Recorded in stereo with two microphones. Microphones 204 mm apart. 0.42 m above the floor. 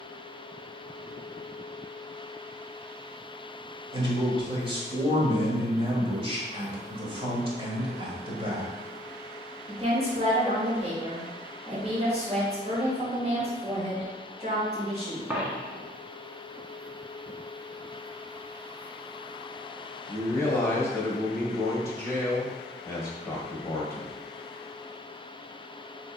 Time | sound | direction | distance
3.9 | a man speaking | 30° right (ahead or behind) | 1.5 m
9.7 | a woman speaking | 35° right (ahead or behind) | 2 m
15.3 | a dropped coin | 10° right (ahead or behind) | 0.9 m
20.1 | a man speaking | 15° left (ahead or behind) | 1.7 m